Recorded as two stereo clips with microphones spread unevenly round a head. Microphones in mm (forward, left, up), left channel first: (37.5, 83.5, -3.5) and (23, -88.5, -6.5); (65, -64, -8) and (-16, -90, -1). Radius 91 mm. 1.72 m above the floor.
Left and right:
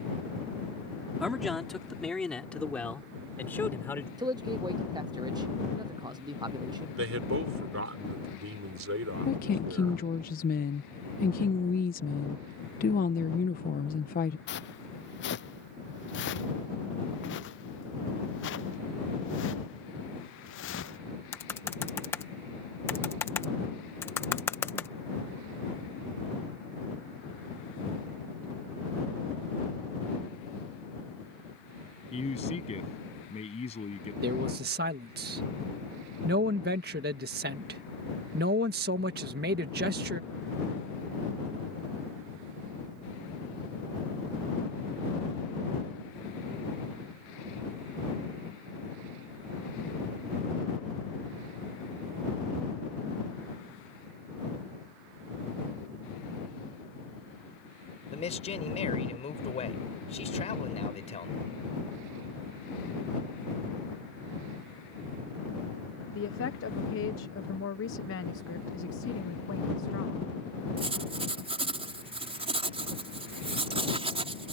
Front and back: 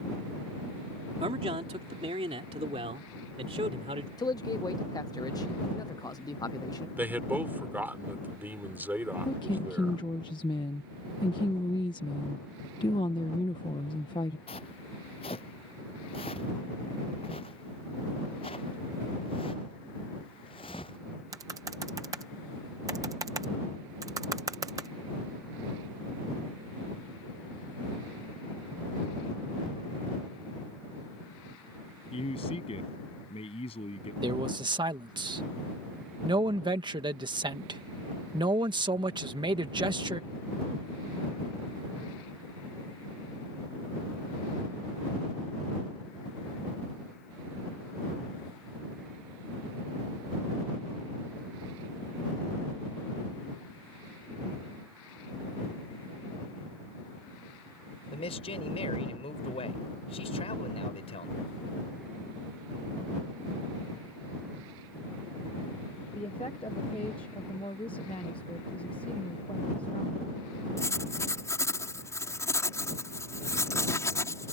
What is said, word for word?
Farmer John took the marionette to the well and showed him how to tillage gave way to pasturage, another cause of depopulation. They had both forgotten that the demon Zadok What can't was there. King George's men and King Louis's men do on their uniforms and fight? He who seeketh may easily get... There was a silence. No one ventured a dissent. No one so much as made a gesture. The Miss Jenny married and moved away. She's traveling now, they tell me. The effect of a page of the more recent manuscript is exceedingly quaint and strong.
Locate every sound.
1.2 s a man speaking: 175° left; by 4.1 s 165° left
4.2 s a man speaking: 25° right
7.0 s a man speaking: 95° right
9.2 s a woman speaking: 60° left
14.5 s footsteps: 65° left; by 21.0 s 80° left
21.3 s typing on a keyboard: 160° left
32.1 s a man speaking: 30° left
34.2 s a man speaking: 135° right
58.1 s a man speaking: 30° left
66.1 s a woman speaking: 80° left
70.8 s writing: 35° right